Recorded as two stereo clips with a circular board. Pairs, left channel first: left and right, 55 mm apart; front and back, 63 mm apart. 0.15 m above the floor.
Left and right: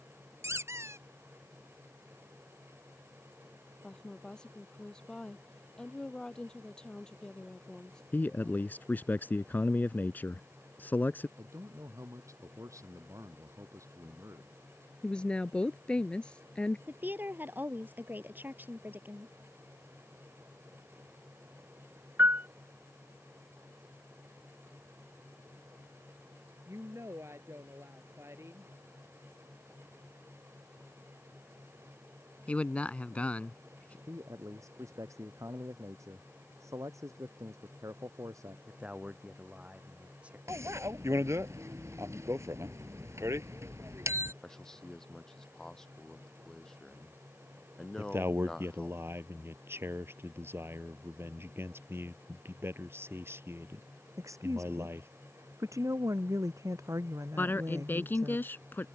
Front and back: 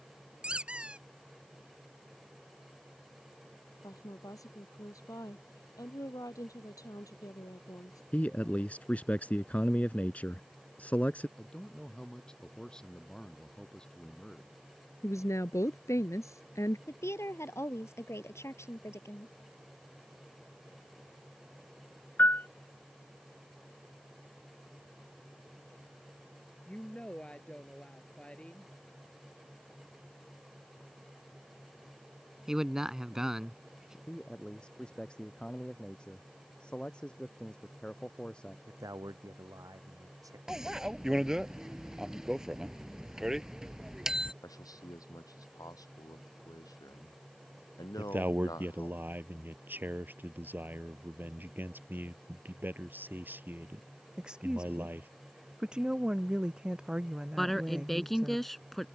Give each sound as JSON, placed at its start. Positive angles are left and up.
{"t": 0.4, "sound": "a squeak", "azimuth_deg": -110}
{"t": 3.8, "sound": "a woman speaking", "azimuth_deg": 15}
{"t": 8.1, "sound": "a man speaking", "azimuth_deg": 55}
{"t": 11.4, "sound": "a man speaking", "azimuth_deg": -80}
{"t": 15.0, "sound": "a woman speaking", "azimuth_deg": 20}
{"t": 16.9, "sound": "a woman speaking", "azimuth_deg": -40}
{"t": 22.2, "sound": "a piano", "azimuth_deg": -50}
{"t": 26.7, "sound": "a woman speaking", "azimuth_deg": -70}
{"t": 32.5, "sound": "a man speaking", "azimuth_deg": 110}
{"t": 34.1, "sound": "a man speaking", "azimuth_deg": -75}
{"t": 38.7, "sound": "a man speaking", "azimuth_deg": -155}
{"t": 40.5, "sound": "a bicycle bell", "azimuth_deg": -100}
{"t": 44.4, "sound": "a man speaking", "azimuth_deg": 10}
{"t": 48.0, "sound": "a man speaking", "azimuth_deg": -125}
{"t": 54.2, "sound": "a woman speaking", "azimuth_deg": -105}
{"t": 57.4, "sound": "a woman speaking", "azimuth_deg": 85}